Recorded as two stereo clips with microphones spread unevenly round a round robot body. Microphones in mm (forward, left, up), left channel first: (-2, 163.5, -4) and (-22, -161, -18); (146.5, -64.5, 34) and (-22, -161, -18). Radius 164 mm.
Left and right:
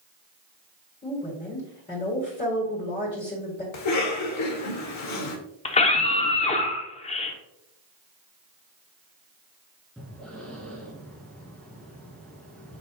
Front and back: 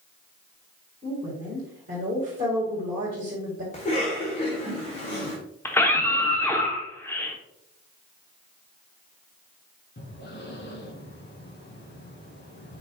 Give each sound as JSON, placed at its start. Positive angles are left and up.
{"t": 1.0, "sound": "a woman speaking", "azimuth_deg": 155, "distance_m": 2.5}
{"t": 3.7, "sound": "a cough", "azimuth_deg": 100, "distance_m": 1.7}
{"t": 5.7, "sound": "a scream", "azimuth_deg": 130, "distance_m": 0.9}
{"t": 10.0, "sound": "breathing", "azimuth_deg": 0, "distance_m": 3.0}